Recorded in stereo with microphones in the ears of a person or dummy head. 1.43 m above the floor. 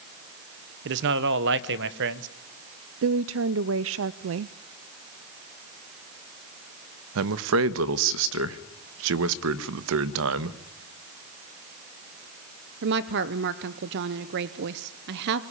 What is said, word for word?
It is not at all likely, my friends. Billy turned away sharply. I'm afraid, little sister, she whispered for the third time. For my part, remarked Uncle John in a grave voice, I have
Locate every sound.
0.8 s a man speaking: 60° right (ahead or behind), 1.3 m
3.0 s a woman speaking: 65° right (ahead or behind), 0.6 m
7.2 s a man speaking: 70° right (ahead or behind), 1.3 m
12.8 s a woman speaking: 55° right (ahead or behind), 1.0 m